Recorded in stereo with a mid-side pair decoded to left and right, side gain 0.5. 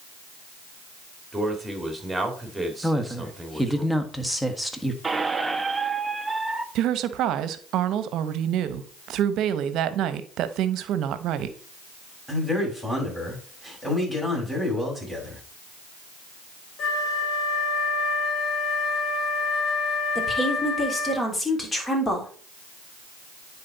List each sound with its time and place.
1.3 s a man speaking: 10° right, 2.5 m
2.8 s a woman speaking: 5° left, 1.5 m
5.0 s a squeak: 20° right, 0.8 m
6.8 s a woman speaking: 70° right, 0.9 m
12.3 s a man speaking: 5° left, 6.5 m
16.8 s a flute: 60° left, 3 m
20.1 s a woman speaking: 25° left, 3.5 m